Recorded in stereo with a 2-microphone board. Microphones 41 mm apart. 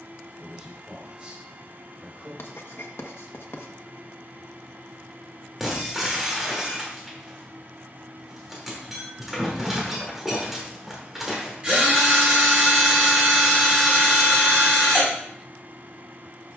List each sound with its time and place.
0.4 s a man speaking: 15° right (ahead or behind), 3 m; by 2.3 s 30° right (ahead or behind), 4.5 m
2.4 s writing: 80° left, 1.0 m
5.6 s breaking glass: 10° right (ahead or behind), 2.5 m
11.6 s a drill: 25° right (ahead or behind), 4.5 m